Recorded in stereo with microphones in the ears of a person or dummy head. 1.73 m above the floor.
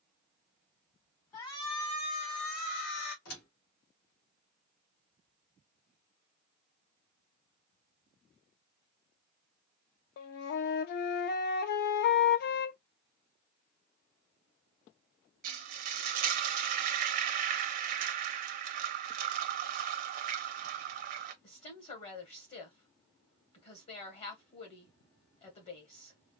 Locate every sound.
1.3 s a shout: 20° left (ahead or behind), 1.4 m; by 3.1 s 65° left (ahead or behind), 1.6 m
3.2 s a door slam: 60° left (ahead or behind), 2.5 m
10.2 s a flute: 60° left (ahead or behind), 0.5 m
15.4 s frying: 50° right (ahead or behind), 0.6 m
21.4 s a woman speaking: 35° left (ahead or behind), 1.5 m